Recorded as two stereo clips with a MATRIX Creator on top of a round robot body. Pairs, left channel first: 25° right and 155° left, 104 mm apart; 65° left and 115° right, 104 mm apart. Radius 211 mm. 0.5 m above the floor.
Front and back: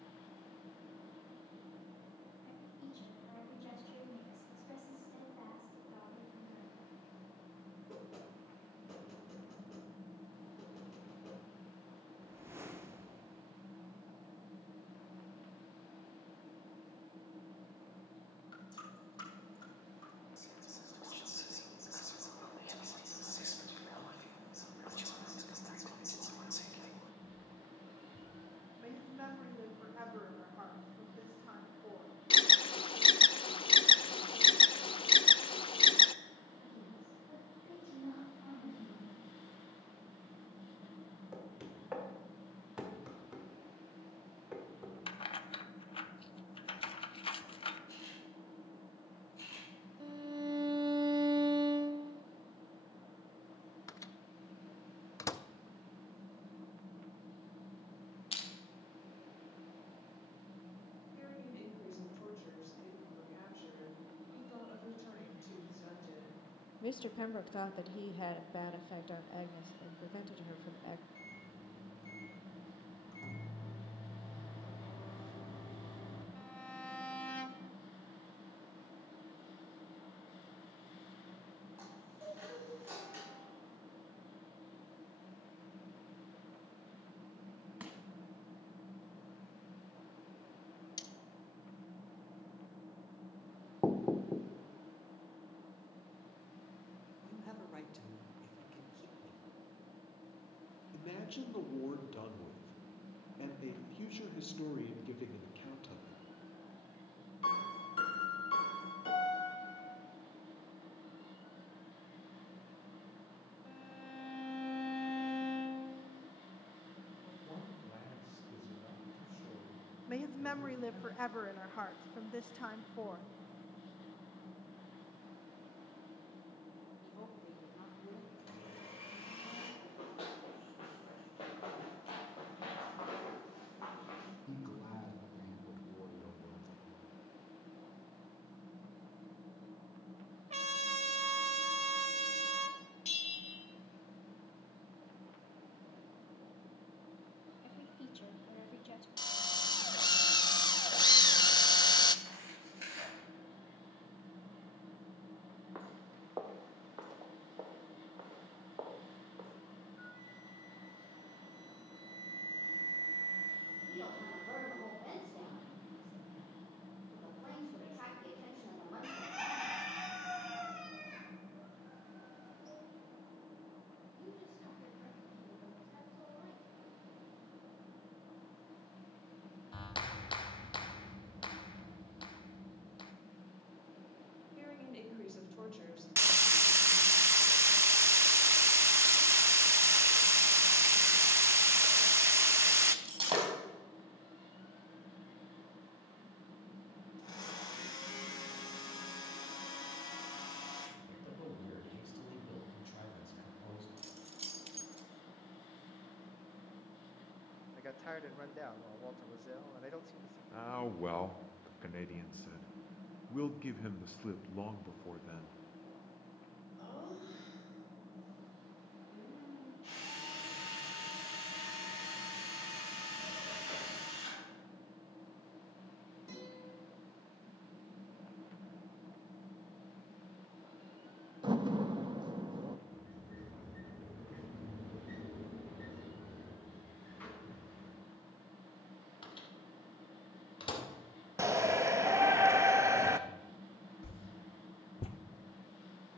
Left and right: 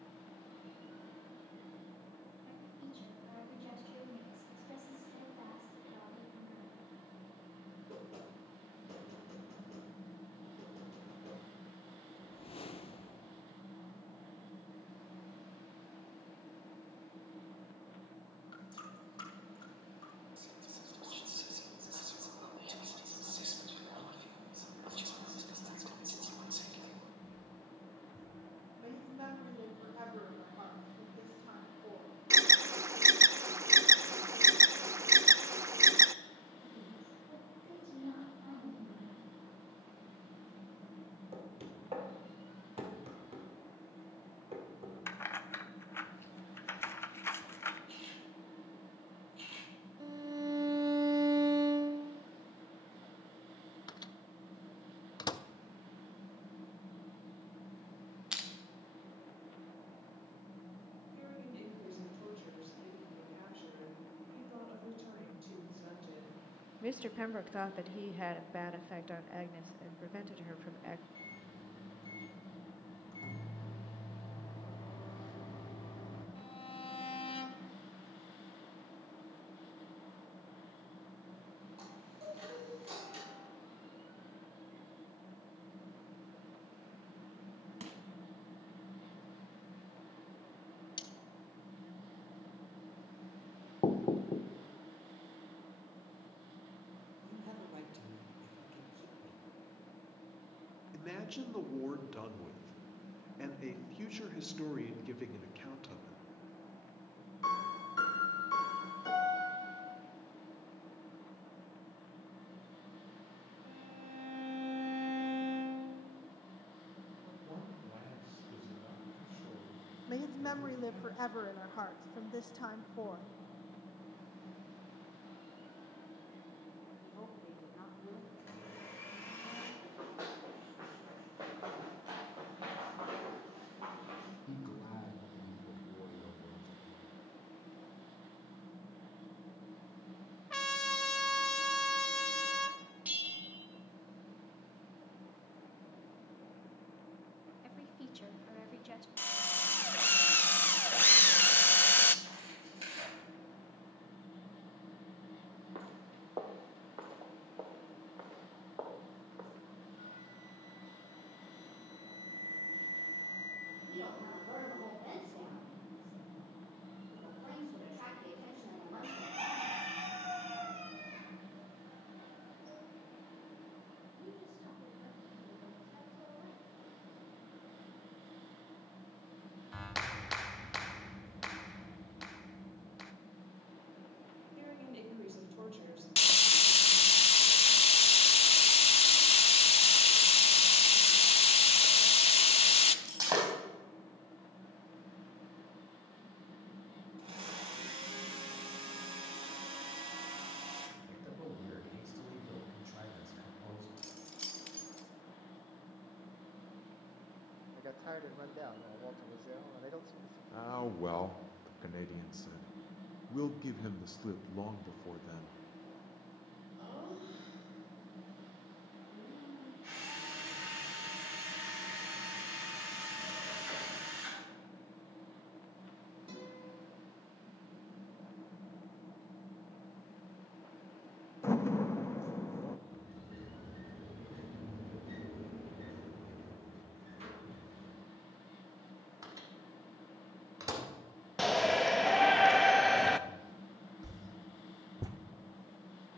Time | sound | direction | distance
2.5 | a woman speaking | 75° right | 7.5 m
7.9 | knocking | 115° right | 10 m
12.2 | a whoosh | 90° left | 1.1 m
18.5 | a running tap | 25° left | 2.5 m
20.4 | whispering | 85° right | 2 m
27.2 | a whoosh | 55° right | 6.5 m
28.8 | a woman speaking | 130° right | 2.5 m
32.3 | an alarm | 50° right | 0.5 m
36.6 | a woman speaking | 95° right | 6 m
41.3 | knocking | 120° right | 3 m
45.1 | keys jangling | straight ahead | 0.9 m
47.9 | a camera shutter | 85° right | 4.5 m
50.0 | a violin | 160° right | 0.6 m
53.9 | a microwave | 30° left | 0.7 m
58.3 | crushing | 30° right | 2.5 m
61.1 | a woman speaking | 85° right | 4 m
66.8 | a woman speaking | 40° right | 1.0 m
71.2 | a microwave | 25° left | 1.9 m
76.3 | a violin | 55° left | 1.5 m
81.8 | a chime | 135° right | 5 m
87.8 | crushing | 125° right | 1.1 m
91.0 | cutlery clinking | 25° left | 0.9 m
93.8 | knocking | 60° left | 1.0 m
97.2 | a man speaking | 110° right | 2 m
100.9 | a man speaking | 25° right | 1.8 m
107.4 | a piano | 10° left | 1.8 m
113.7 | a violin | 110° right | 1.1 m
117.2 | a man speaking | 85° right | 5 m
120.1 | a woman speaking | 50° left | 0.9 m
127.0 | a woman speaking | straight ahead | 2.5 m
128.4 | a blender | straight ahead | 3.5 m
129.8 | running footsteps | 45° right | 6.5 m
134.5 | a man speaking | 25° left | 2.5 m
140.5 | a trumpet | 155° left | 1.3 m
143.1 | a bell | 35° right | 1.1 m
147.6 | a woman speaking | 25° right | 1.6 m
149.2 | a drill | 5° left | 0.9 m
152.2 | tearing paper | 140° right | 8.5 m
155.8 | footsteps | 130° right | 0.8 m
160.0 | a flute | 65° left | 3 m
163.8 | a woman speaking | 105° right | 4 m
169.0 | a bird | 120° right | 2 m
174.1 | a woman speaking | 130° right | 8 m
179.7 | a clap | 20° right | 1.4 m
184.6 | a woman speaking | 105° right | 3.5 m
186.2 | frying | 90° left | 0.7 m
193.1 | breaking glass | 165° right | 4 m
197.2 | a blender | 75° right | 1.0 m
201.0 | a man speaking | 50° right | 4 m
204.0 | keys jangling | 145° left | 1.4 m
207.8 | a man speaking | 110° right | 1.1 m
210.5 | a man speaking | 45° left | 0.8 m
216.8 | laughter | 75° right | 4 m
219.8 | a drill | 45° right | 8 m
226.3 | a guitar | 145° right | 7 m
231.4 | a door slam | 125° left | 0.9 m
232.9 | a sliding door | 100° right | 4 m
239.2 | a microwave | 55° right | 2.5 m
241.4 | a shout | 155° left | 1.2 m
244.0 | a whoosh | 55° right | 0.5 m